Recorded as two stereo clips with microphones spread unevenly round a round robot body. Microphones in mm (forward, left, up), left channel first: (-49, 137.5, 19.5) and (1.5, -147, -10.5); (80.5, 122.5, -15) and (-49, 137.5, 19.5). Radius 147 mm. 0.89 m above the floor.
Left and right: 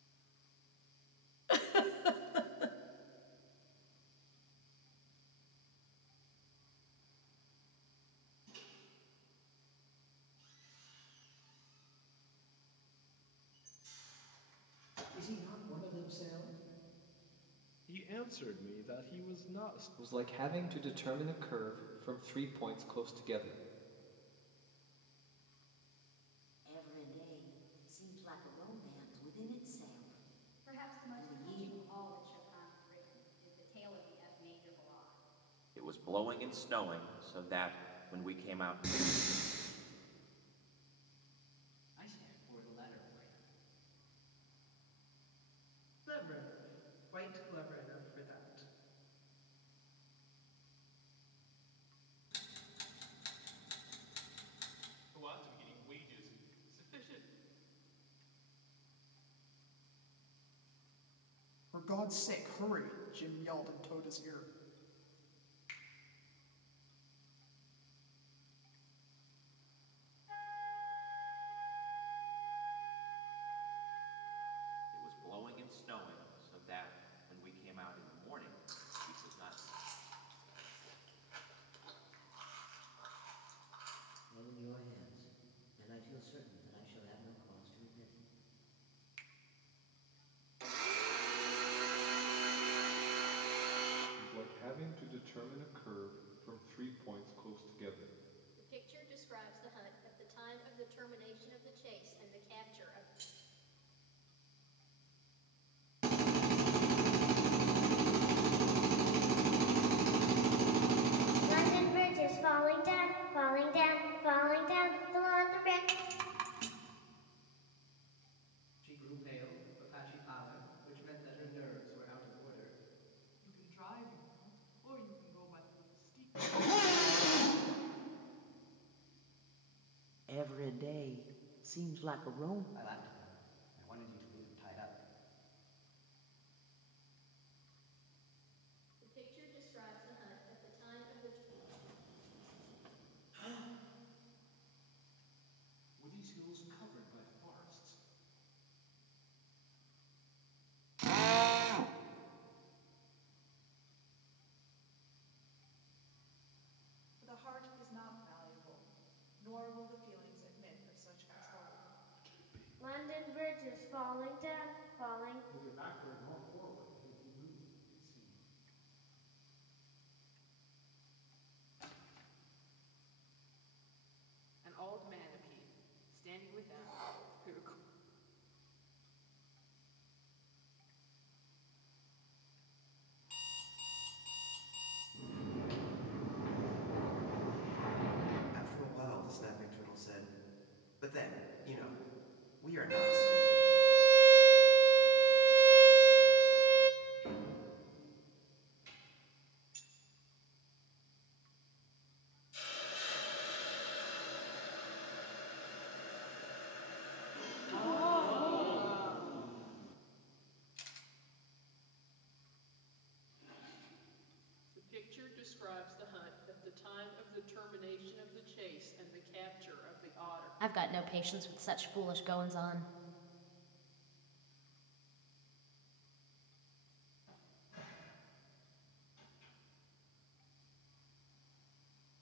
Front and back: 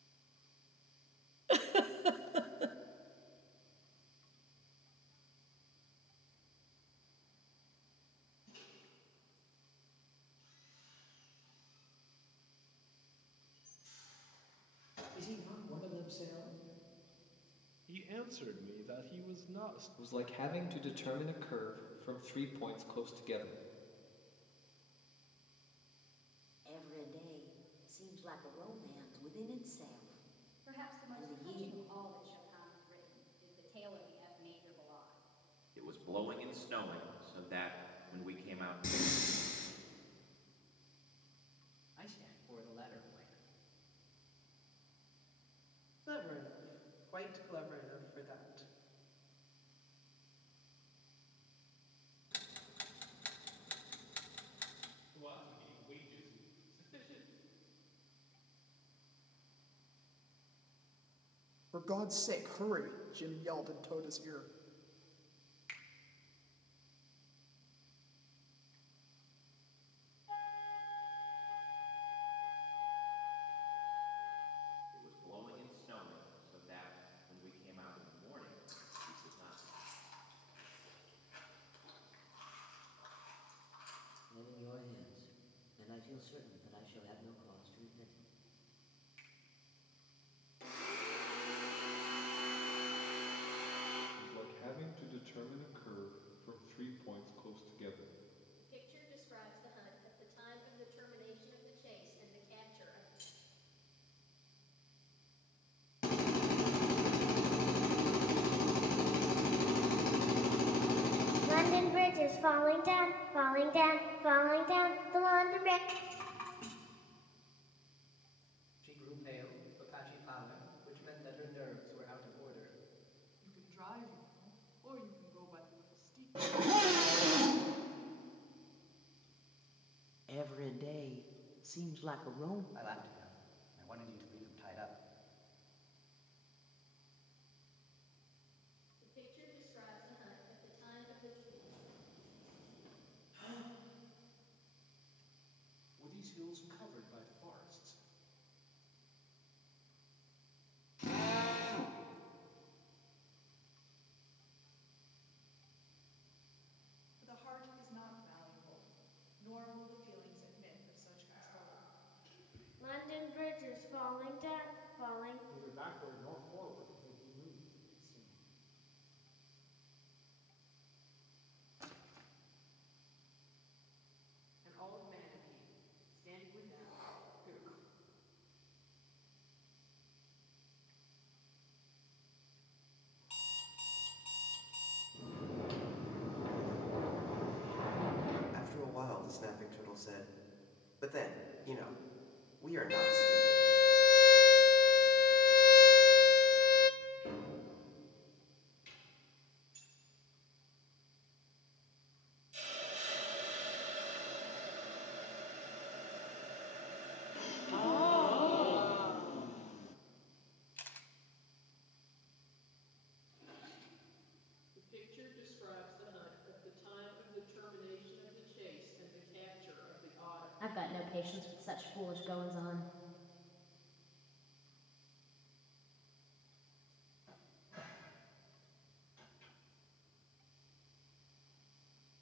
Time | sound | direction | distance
1.5 | a giggle | 130° left | 0.6 m
8.5 | a microwave | 35° right | 6 m
15.1 | a man speaking | 25° left | 4.5 m
17.9 | a man speaking | 160° left | 1.0 m
20.0 | a man speaking | 10° right | 1.0 m
26.6 | a woman speaking | 75° left | 5 m
30.7 | a woman speaking | 120° left | 2.5 m
35.8 | a man speaking | 155° right | 1.1 m
38.8 | breathing | 10° left | 2 m
42.0 | a man speaking | 70° left | 7 m
46.1 | a woman speaking | 55° left | 4 m
52.3 | ticking | 60° left | 1.4 m
55.1 | a man speaking | 60° right | 3.5 m
61.7 | a woman speaking | 105° left | 1.3 m
65.7 | a finger snap | 75° left | 2.5 m
70.3 | a flute | 50° left | 1.0 m
74.9 | a man speaking | 100° right | 2.5 m
78.7 | chewing | 40° right | 2.0 m
84.3 | a man speaking | 45° left | 2.5 m
89.2 | a finger snap | 115° right | 1.3 m
90.6 | a blender | 65° right | 3.5 m
94.2 | a man speaking | straight ahead | 1.4 m
98.6 | a woman speaking | 55° right | 3 m
103.2 | keys jangling | 25° right | 4.5 m
106.0 | a drill | 15° right | 3 m
111.5 | singing | 95° left | 1.5 m
115.9 | a rattle | 90° right | 1.2 m
118.8 | a man speaking | 60° left | 7.5 m
123.4 | a woman speaking | 105° left | 4 m
126.3 | a scream | 120° left | 1.3 m
130.3 | a woman speaking | 30° right | 0.6 m
132.7 | a man speaking | 100° left | 4 m
139.0 | a woman speaking | 20° right | 4.5 m
141.5 | a bird | 50° right | 4.5 m
143.3 | a gasp | 30° right | 5.5 m
146.0 | a man speaking | 55° left | 5.5 m
151.0 | a drill | 55° right | 0.7 m
157.2 | a woman speaking | 5° right | 3.5 m
161.3 | whispering | 40° right | 6 m
162.8 | singing | straight ahead | 1.2 m
165.5 | a man speaking | 60° left | 4.5 m
171.8 | a splash | 100° left | 1.4 m
174.6 | a woman speaking | 120° right | 2.5 m
176.8 | a whoosh | 45° right | 1.5 m
183.2 | an alarm clock | 35° left | 3 m
185.1 | snoring | 40° left | 7 m
188.5 | a man speaking | 60° left | 3.5 m
192.9 | a violin | 5° left | 0.5 m
197.0 | a cupboard door | straight ahead | 6.5 m
199.7 | keys jangling | 145° right | 2.5 m
202.5 | a hiss | 140° left | 1.3 m
207.3 | a gasp | 35° left | 0.6 m
210.8 | a camera shutter | 80° left | 1.0 m
213.3 | a drawer | 55° left | 7.5 m
214.8 | a woman speaking | 75° right | 3 m
220.6 | a woman speaking | 85° right | 0.9 m
227.3 | a cupboard door | 70° left | 4.5 m